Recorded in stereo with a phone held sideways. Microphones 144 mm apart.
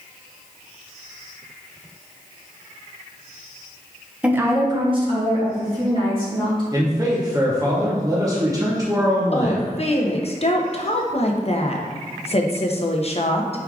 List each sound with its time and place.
4.2 s a woman speaking: 5° right (ahead or behind), 0.7 m; by 6.6 s 40° right (ahead or behind), 2 m
6.7 s a man speaking: 25° right (ahead or behind), 0.7 m
9.3 s a woman speaking: 45° left (ahead or behind), 0.6 m